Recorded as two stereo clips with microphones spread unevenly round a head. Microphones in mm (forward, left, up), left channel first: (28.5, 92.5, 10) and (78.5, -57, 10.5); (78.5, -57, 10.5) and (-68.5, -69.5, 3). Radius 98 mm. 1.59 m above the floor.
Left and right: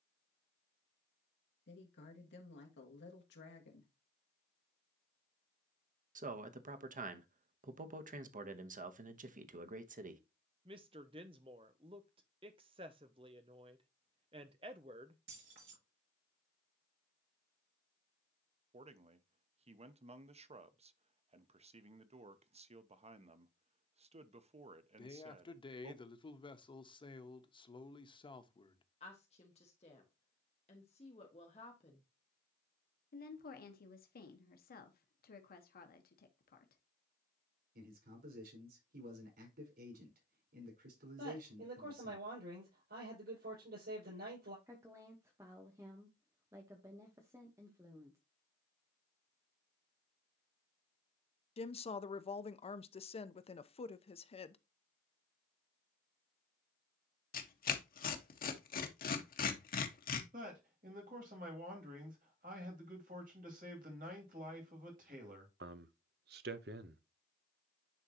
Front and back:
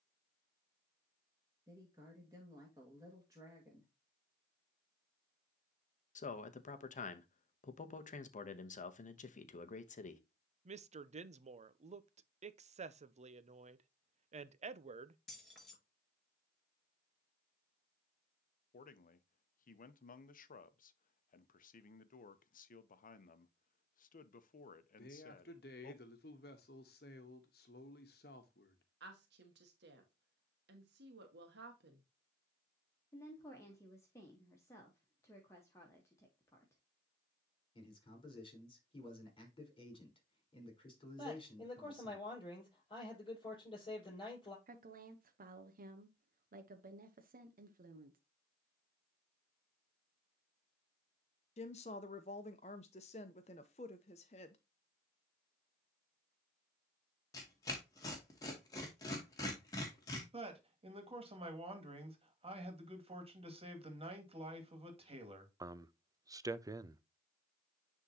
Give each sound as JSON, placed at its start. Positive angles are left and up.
{"t": 1.7, "sound": "a woman speaking", "azimuth_deg": 110, "distance_m": 1.8}
{"t": 6.2, "sound": "a man speaking", "azimuth_deg": -35, "distance_m": 0.9}
{"t": 10.7, "sound": "a woman speaking", "azimuth_deg": -135, "distance_m": 0.6}
{"t": 15.3, "sound": "keys jangling", "azimuth_deg": -85, "distance_m": 6.0}
{"t": 18.7, "sound": "a man speaking", "azimuth_deg": -20, "distance_m": 0.9}
{"t": 25.0, "sound": "a man speaking", "azimuth_deg": 50, "distance_m": 1.0}
{"t": 29.0, "sound": "a woman speaking", "azimuth_deg": 170, "distance_m": 1.7}
{"t": 33.1, "sound": "a woman speaking", "azimuth_deg": 80, "distance_m": 1.2}
{"t": 37.8, "sound": "a man speaking", "azimuth_deg": -50, "distance_m": 5.0}
{"t": 41.2, "sound": "a man speaking", "azimuth_deg": -50, "distance_m": 6.0}
{"t": 44.7, "sound": "a woman speaking", "azimuth_deg": -150, "distance_m": 1.0}
{"t": 51.6, "sound": "a woman speaking", "azimuth_deg": 60, "distance_m": 0.7}
{"t": 57.3, "sound": "tearing paper", "azimuth_deg": 80, "distance_m": 1.2}
{"t": 60.3, "sound": "a man speaking", "azimuth_deg": -125, "distance_m": 2.5}
{"t": 65.6, "sound": "a man speaking", "azimuth_deg": -105, "distance_m": 0.6}